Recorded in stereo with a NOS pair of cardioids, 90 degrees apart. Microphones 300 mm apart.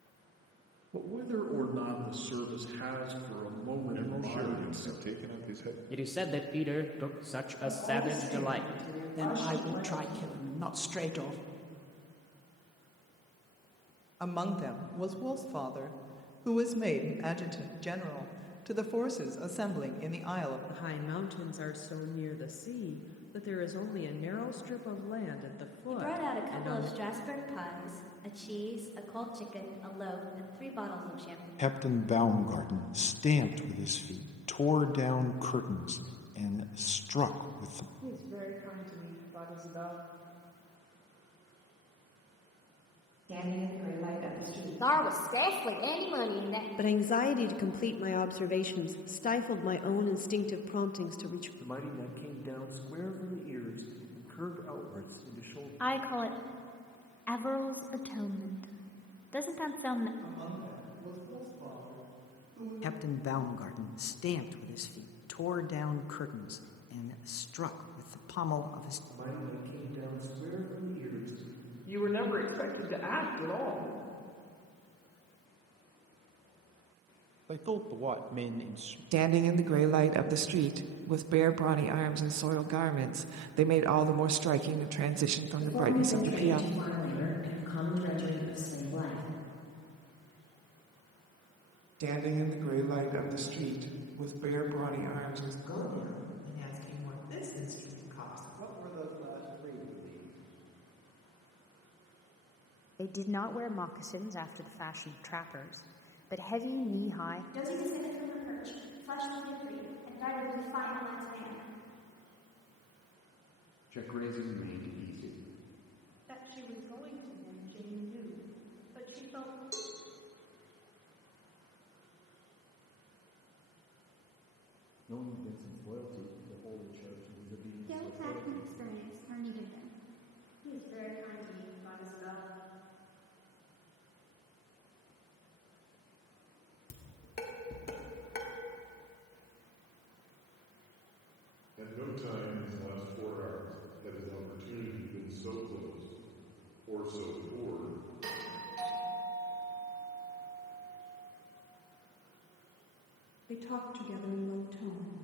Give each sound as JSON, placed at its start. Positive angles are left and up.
{"t": 0.9, "sound": "a man speaking", "azimuth_deg": -40, "distance_m": 1.3}
{"t": 3.9, "sound": "a man speaking", "azimuth_deg": -35, "distance_m": 0.7}
{"t": 5.9, "sound": "a man speaking", "azimuth_deg": 0, "distance_m": 0.6}
{"t": 7.6, "sound": "a woman speaking", "azimuth_deg": 40, "distance_m": 3.0}
{"t": 9.2, "sound": "a woman speaking", "azimuth_deg": 0, "distance_m": 1.0}
{"t": 14.2, "sound": "a woman speaking", "azimuth_deg": 0, "distance_m": 1.0}
{"t": 20.7, "sound": "a woman speaking", "azimuth_deg": 45, "distance_m": 0.7}
{"t": 25.9, "sound": "a woman speaking", "azimuth_deg": 0, "distance_m": 1.8}
{"t": 31.6, "sound": "a man speaking", "azimuth_deg": 25, "distance_m": 0.6}
{"t": 38.0, "sound": "a woman speaking", "azimuth_deg": -15, "distance_m": 1.2}
{"t": 43.3, "sound": "a woman speaking", "azimuth_deg": -20, "distance_m": 2.5}
{"t": 44.8, "sound": "a woman speaking", "azimuth_deg": 10, "distance_m": 1.1}
{"t": 46.8, "sound": "a woman speaking", "azimuth_deg": 30, "distance_m": 0.6}
{"t": 51.6, "sound": "a man speaking", "azimuth_deg": 5, "distance_m": 1.2}
{"t": 55.8, "sound": "a woman speaking", "azimuth_deg": 5, "distance_m": 0.8}
{"t": 60.2, "sound": "a woman speaking", "azimuth_deg": -45, "distance_m": 4.0}
{"t": 62.8, "sound": "a man speaking", "azimuth_deg": 50, "distance_m": 0.6}
{"t": 69.1, "sound": "a man speaking", "azimuth_deg": -45, "distance_m": 3.0}
{"t": 71.9, "sound": "a woman speaking", "azimuth_deg": 5, "distance_m": 2.0}
{"t": 77.5, "sound": "a man speaking", "azimuth_deg": -20, "distance_m": 0.5}
{"t": 79.1, "sound": "a woman speaking", "azimuth_deg": -65, "distance_m": 0.5}
{"t": 85.6, "sound": "a woman speaking", "azimuth_deg": 60, "distance_m": 3.0}
{"t": 92.0, "sound": "a woman speaking", "azimuth_deg": -65, "distance_m": 1.3}
{"t": 95.7, "sound": "a woman speaking", "azimuth_deg": 65, "distance_m": 3.5}
{"t": 98.6, "sound": "a man speaking", "azimuth_deg": -60, "distance_m": 2.0}
{"t": 103.0, "sound": "a woman speaking", "azimuth_deg": 10, "distance_m": 0.5}
{"t": 107.5, "sound": "a woman speaking", "azimuth_deg": 70, "distance_m": 4.0}
{"t": 113.9, "sound": "a man speaking", "azimuth_deg": 65, "distance_m": 1.0}
{"t": 116.3, "sound": "a woman speaking", "azimuth_deg": -5, "distance_m": 3.0}
{"t": 119.7, "sound": "a cowbell", "azimuth_deg": -10, "distance_m": 3.0}
{"t": 125.1, "sound": "a man speaking", "azimuth_deg": 10, "distance_m": 1.3}
{"t": 127.9, "sound": "a woman speaking", "azimuth_deg": -45, "distance_m": 0.7}
{"t": 130.6, "sound": "a woman speaking", "azimuth_deg": 60, "distance_m": 2.5}
{"t": 136.9, "sound": "dishes clattering", "azimuth_deg": 30, "distance_m": 1.6}
{"t": 141.8, "sound": "a man speaking", "azimuth_deg": -35, "distance_m": 3.5}
{"t": 148.2, "sound": "a doorbell", "azimuth_deg": -70, "distance_m": 3.5}
{"t": 153.5, "sound": "a woman speaking", "azimuth_deg": 40, "distance_m": 1.5}